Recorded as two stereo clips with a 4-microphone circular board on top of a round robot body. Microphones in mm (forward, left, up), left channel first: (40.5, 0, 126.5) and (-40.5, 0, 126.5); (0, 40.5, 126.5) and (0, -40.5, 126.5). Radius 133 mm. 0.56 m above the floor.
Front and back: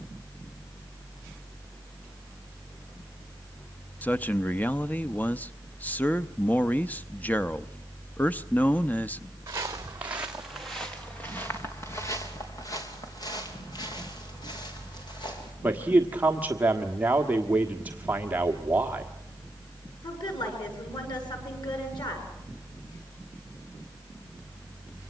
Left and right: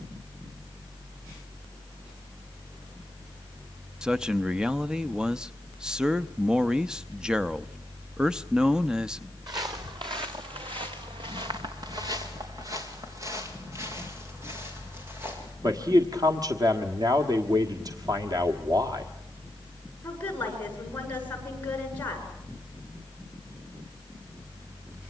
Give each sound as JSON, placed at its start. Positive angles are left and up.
{"t": 4.0, "sound": "a man speaking", "azimuth_deg": -25, "distance_m": 0.9}
{"t": 9.5, "sound": "footsteps", "azimuth_deg": -125, "distance_m": 3.0}
{"t": 15.6, "sound": "a man speaking", "azimuth_deg": -115, "distance_m": 1.5}
{"t": 20.0, "sound": "a woman speaking", "azimuth_deg": 20, "distance_m": 8.5}